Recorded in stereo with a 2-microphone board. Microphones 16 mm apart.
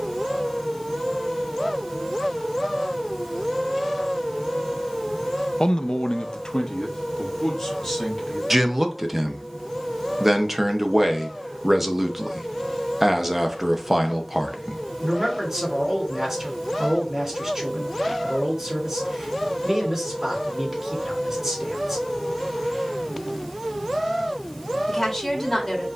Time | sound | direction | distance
5.6 | a man speaking | 60° left (ahead or behind) | 0.5 m
8.5 | a man speaking | 10° right (ahead or behind) | 0.8 m
15.0 | a man speaking | 20° right (ahead or behind) | 2.5 m
24.9 | a woman speaking | 15° left (ahead or behind) | 2 m